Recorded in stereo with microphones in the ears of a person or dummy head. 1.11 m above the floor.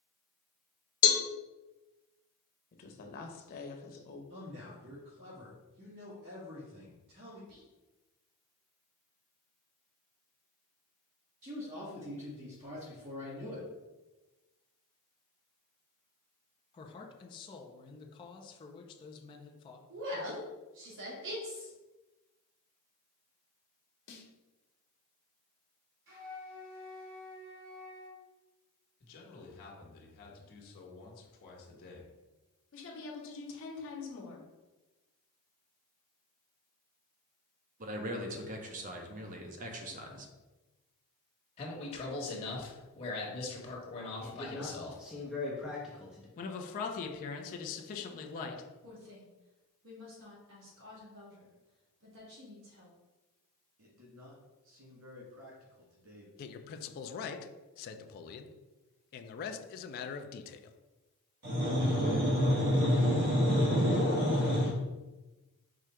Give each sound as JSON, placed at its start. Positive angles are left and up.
{"t": 1.0, "sound": "a cowbell", "side_deg": 65, "distance_m": 0.6}
{"t": 2.7, "sound": "a woman speaking", "side_deg": 50, "distance_m": 0.8}
{"t": 4.3, "sound": "a man speaking", "side_deg": -60, "distance_m": 1.8}
{"t": 7.5, "sound": "whispering", "side_deg": -80, "distance_m": 1.8}
{"t": 11.4, "sound": "a man speaking", "side_deg": -35, "distance_m": 1.5}
{"t": 16.7, "sound": "a man speaking", "side_deg": 25, "distance_m": 0.7}
{"t": 19.9, "sound": "a woman speaking", "side_deg": -70, "distance_m": 1.7}
{"t": 24.1, "sound": "a snare drum", "side_deg": 60, "distance_m": 1.2}
{"t": 26.1, "sound": "a flute", "side_deg": -65, "distance_m": 1.6}
{"t": 29.0, "sound": "a man speaking", "side_deg": 50, "distance_m": 1.4}
{"t": 32.7, "sound": "a woman speaking", "side_deg": 65, "distance_m": 1.2}
{"t": 37.8, "sound": "a man speaking", "side_deg": -40, "distance_m": 0.7}
{"t": 41.6, "sound": "a man speaking", "side_deg": 35, "distance_m": 1.5}
{"t": 44.2, "sound": "a man speaking", "side_deg": -5, "distance_m": 1.0}
{"t": 46.4, "sound": "a man speaking", "side_deg": 40, "distance_m": 0.7}
{"t": 48.8, "sound": "a woman speaking", "side_deg": -70, "distance_m": 2.0}
{"t": 53.8, "sound": "a man speaking", "side_deg": -70, "distance_m": 1.7}
{"t": 56.4, "sound": "a man speaking", "side_deg": 50, "distance_m": 0.5}
{"t": 61.4, "sound": "breathing", "side_deg": -55, "distance_m": 1.7}